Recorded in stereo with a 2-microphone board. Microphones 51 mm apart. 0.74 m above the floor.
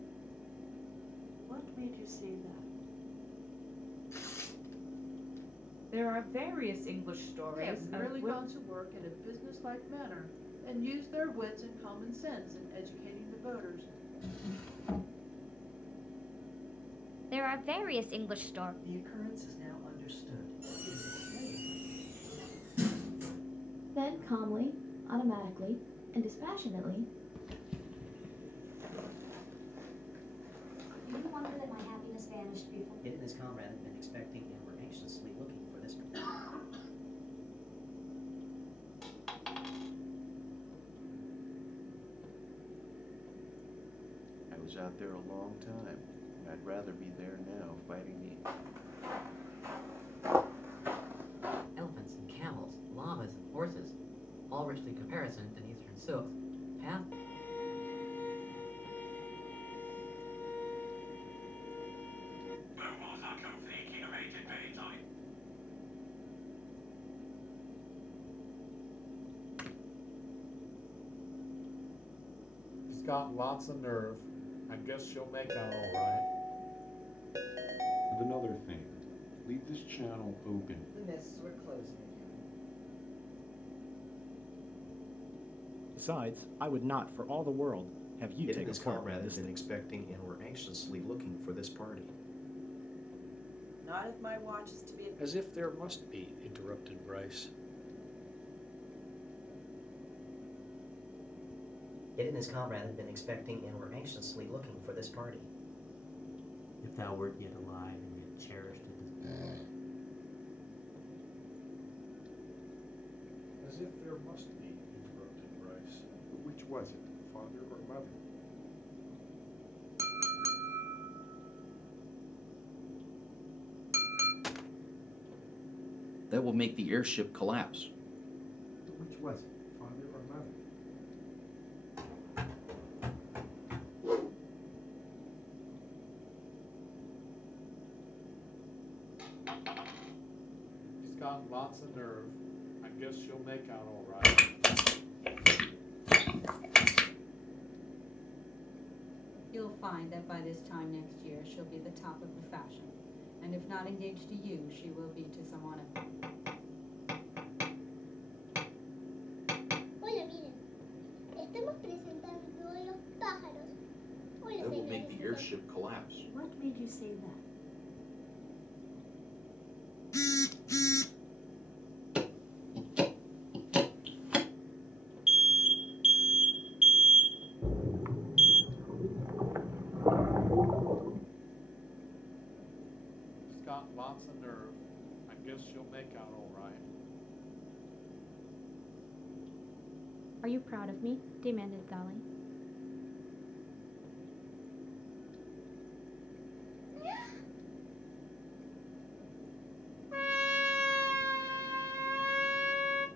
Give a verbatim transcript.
What made you say that? There are various English They have stories of merely gone women. to work in a businesslike manner and used their wits and common sense in educating the voters. There are various English stories. The occurrence is now understood. It is explained. Then calmly, automatically, and dispassionately, Do you wonder that my happiness vanished before? It and his comrade had been expecting and were anxiously looking for this. I was out there a long time. I'd rather be there now fighting the Elephants and camels, llamas and horses, all richly caparisoned in eastern silks, paths. Where was that lovely curated page I... She's got lots of nerve. I guess she'll make out all right. And another thing, leave this channel open. The mists were closing again. Besides, I would not for all the world have you It take and his a part comrade in had this been thing. expecting and were anxiously looking for this party. Not if my watch is to be... As if there must be, interrupted Bryce. It and his comrade had been expecting and were anxiously looking for this party. If thou wert yet alive and yet cherished it as... As if there must be, interrupted Bryce. Which was it, father or mother? That will make the airship collapse. Which was it, father or mother? She's got lots of nerve. I guess she'll make out all right. You'll find that by this time next year she'll be the top of the fashion. And if not engaged to you, she will be to someone else. Hola, miren. Estamos presentando los pájaros. Hola, that will make the airship collapse. What made you say that? She's got lots of nerve. I guess she'll make out all right. Are you proud of me? Demanded Dolly.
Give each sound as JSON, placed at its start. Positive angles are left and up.
{"t": 1.4, "sound": "a woman speaking", "side_deg": -60, "distance_m": 1.8}
{"t": 4.1, "sound": "tearing paper", "side_deg": 55, "distance_m": 2.0}
{"t": 5.9, "sound": "a woman speaking", "side_deg": -45, "distance_m": 0.8}
{"t": 7.5, "sound": "a woman speaking", "side_deg": -55, "distance_m": 1.6}
{"t": 14.2, "sound": "a drawer", "side_deg": 20, "distance_m": 3.0}
{"t": 17.3, "sound": "a woman speaking", "side_deg": -25, "distance_m": 0.5}
{"t": 18.8, "sound": "a man speaking", "side_deg": -55, "distance_m": 5.5}
{"t": 20.6, "sound": "a squeak", "side_deg": -40, "distance_m": 4.5}
{"t": 23.9, "sound": "a woman speaking", "side_deg": -45, "distance_m": 1.2}
{"t": 27.4, "sound": "footsteps", "side_deg": -5, "distance_m": 1.6}
{"t": 31.1, "sound": "a woman speaking", "side_deg": -60, "distance_m": 6.0}
{"t": 33.0, "sound": "a man speaking", "side_deg": -60, "distance_m": 5.0}
{"t": 36.1, "sound": "a cough", "side_deg": 20, "distance_m": 3.0}
{"t": 39.0, "sound": "a dropped coin", "side_deg": 5, "distance_m": 1.3}
{"t": 44.5, "sound": "a man speaking", "side_deg": -25, "distance_m": 1.0}
{"t": 48.5, "sound": "footsteps", "side_deg": -70, "distance_m": 2.5}
{"t": 51.8, "sound": "a man speaking", "side_deg": -45, "distance_m": 2.5}
{"t": 57.1, "sound": "a violin", "side_deg": 30, "distance_m": 0.8}
{"t": 62.8, "sound": "whispering", "side_deg": -45, "distance_m": 1.9}
{"t": 69.6, "sound": "snoring", "side_deg": -25, "distance_m": 1.2}
{"t": 72.9, "sound": "a man speaking", "side_deg": 65, "distance_m": 1.0}
{"t": 75.5, "sound": "a ringtone", "side_deg": -85, "distance_m": 0.8}
{"t": 78.1, "sound": "a man speaking", "side_deg": 30, "distance_m": 1.4}
{"t": 80.9, "sound": "a man speaking", "side_deg": -45, "distance_m": 2.5}
{"t": 86.0, "sound": "a man speaking", "side_deg": -35, "distance_m": 0.5}
{"t": 88.5, "sound": "a man speaking", "side_deg": 10, "distance_m": 1.7}
{"t": 93.8, "sound": "a woman speaking", "side_deg": -60, "distance_m": 1.4}
{"t": 95.2, "sound": "a man speaking", "side_deg": -10, "distance_m": 1.0}
{"t": 102.2, "sound": "a man speaking", "side_deg": -50, "distance_m": 3.5}
{"t": 106.8, "sound": "a man speaking", "side_deg": 60, "distance_m": 1.8}
{"t": 109.2, "sound": "a squeak", "side_deg": -75, "distance_m": 3.5}
{"t": 113.6, "sound": "a man speaking", "side_deg": -50, "distance_m": 4.0}
{"t": 116.3, "sound": "a man speaking", "side_deg": 50, "distance_m": 0.9}
{"t": 120.0, "sound": "a clink", "side_deg": -70, "distance_m": 0.7}
{"t": 124.4, "sound": "a gunshot", "side_deg": 0, "distance_m": 0.5}
{"t": 126.3, "sound": "a man speaking", "side_deg": -20, "distance_m": 0.7}
{"t": 128.9, "sound": "a man speaking", "side_deg": 55, "distance_m": 1.4}
{"t": 132.0, "sound": "running footsteps", "side_deg": -55, "distance_m": 3.0}
{"t": 134.0, "sound": "a whoosh", "side_deg": -35, "distance_m": 4.5}
{"t": 139.2, "sound": "a dropped coin", "side_deg": -25, "distance_m": 2.5}
{"t": 141.0, "sound": "a man speaking", "side_deg": 35, "distance_m": 2.0}
{"t": 144.2, "sound": "a pop", "side_deg": 10, "distance_m": 0.9}
{"t": 149.5, "sound": "a woman speaking", "side_deg": 15, "distance_m": 2.0}
{"t": 155.9, "sound": "tapping", "side_deg": -50, "distance_m": 4.5}
{"t": 160.0, "sound": "a child speaking", "side_deg": -10, "distance_m": 2.0}
{"t": 164.6, "sound": "a man speaking", "side_deg": -60, "distance_m": 2.0}
{"t": 166.3, "sound": "a woman speaking", "side_deg": 40, "distance_m": 1.9}
{"t": 170.1, "sound": "a phone buzzing", "side_deg": 75, "distance_m": 0.5}
{"t": 172.2, "sound": "ticking", "side_deg": -15, "distance_m": 1.5}
{"t": 175.3, "sound": "an alarm", "side_deg": -10, "distance_m": 0.9}
{"t": 177.6, "sound": "a splash", "side_deg": -65, "distance_m": 0.6}
{"t": 183.5, "sound": "a man speaking", "side_deg": 25, "distance_m": 0.9}
{"t": 190.4, "sound": "a woman speaking", "side_deg": -20, "distance_m": 0.6}
{"t": 196.9, "sound": "a gasp", "side_deg": -65, "distance_m": 4.0}
{"t": 200.1, "sound": "a trumpet", "side_deg": -50, "distance_m": 1.6}